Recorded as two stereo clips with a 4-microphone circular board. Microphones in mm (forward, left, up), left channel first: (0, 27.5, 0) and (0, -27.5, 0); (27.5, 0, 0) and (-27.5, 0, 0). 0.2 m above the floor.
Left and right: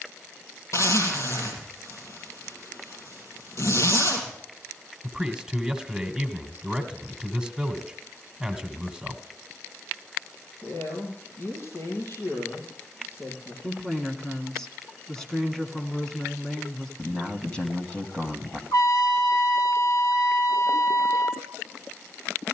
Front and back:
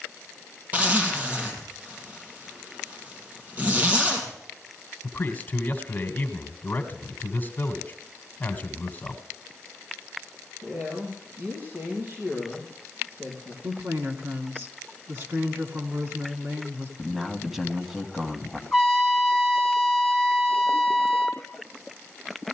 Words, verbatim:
The priest who yesterday evening directed me to this village, answered Musa. Well, you seem sure that the complainer comes, the stranger from Rosemary Lane was... Now the generals are gone.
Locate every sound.
0.7 s a zipper: 120° left, 4.5 m
5.0 s a man speaking: 20° right, 1.8 m
10.6 s a woman speaking: 130° left, 5.5 m
13.6 s a woman speaking: 170° left, 2.5 m
17.0 s a man speaking: 115° left, 1.6 m
18.7 s a trumpet: 90° left, 2.5 m